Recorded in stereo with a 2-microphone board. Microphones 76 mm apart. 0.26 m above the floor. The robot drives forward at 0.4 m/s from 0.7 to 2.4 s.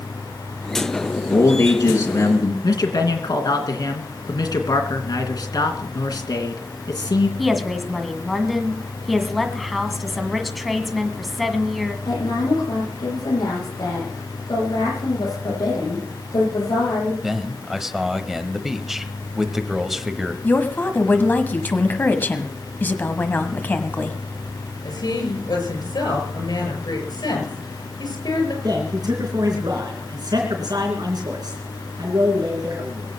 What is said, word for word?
Old ages them. Mister Benyon called out to him, but Mister Barker neither stopped nor stayed. It seemed he has raised money in London. He has let the house to some rich tradesmen for seven years. At nine o'clock, it was announced that though laughing was forbidden, the bazaar... Then I saw again the beach, with the girl's figure. Your father would like you to encourage him, Isabel went on mechanically. As he was himself a man of great sense, he spared the... Then he took her for his bride, and set her beside him on his horse, and rode away there.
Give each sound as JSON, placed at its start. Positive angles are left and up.
{"t": 1.3, "sound": "a man speaking", "side_deg": 55, "distance_m": 2.5}
{"t": 2.6, "sound": "a man speaking", "side_deg": 65, "distance_m": 2.5}
{"t": 7.4, "sound": "a woman speaking", "side_deg": 0, "distance_m": 1.7}
{"t": 12.1, "sound": "a woman speaking", "side_deg": 75, "distance_m": 9.0}
{"t": 17.2, "sound": "a man speaking", "side_deg": -5, "distance_m": 0.9}
{"t": 20.4, "sound": "a woman speaking", "side_deg": 25, "distance_m": 1.3}
{"t": 24.8, "sound": "a woman speaking", "side_deg": 75, "distance_m": 6.0}
{"t": 28.6, "sound": "a man speaking", "side_deg": -70, "distance_m": 3.5}